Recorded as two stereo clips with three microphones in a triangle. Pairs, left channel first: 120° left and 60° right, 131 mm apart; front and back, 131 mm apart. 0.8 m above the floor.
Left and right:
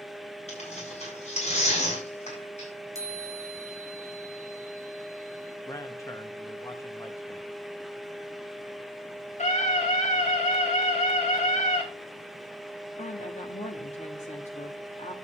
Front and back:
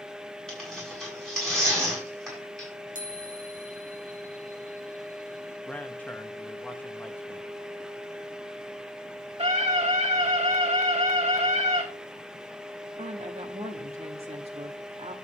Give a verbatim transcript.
Brand turn. We're watching light show. Oh, I got more than twenty cents worth.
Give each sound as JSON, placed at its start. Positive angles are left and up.
{"t": 0.5, "sound": "tearing paper", "azimuth_deg": 90, "distance_m": 8.0}
{"t": 3.0, "sound": "a chime", "azimuth_deg": 5, "distance_m": 1.8}
{"t": 5.7, "sound": "a man speaking", "azimuth_deg": 70, "distance_m": 0.8}
{"t": 9.4, "sound": "a scream", "azimuth_deg": 130, "distance_m": 2.0}
{"t": 13.0, "sound": "a woman speaking", "azimuth_deg": 140, "distance_m": 1.4}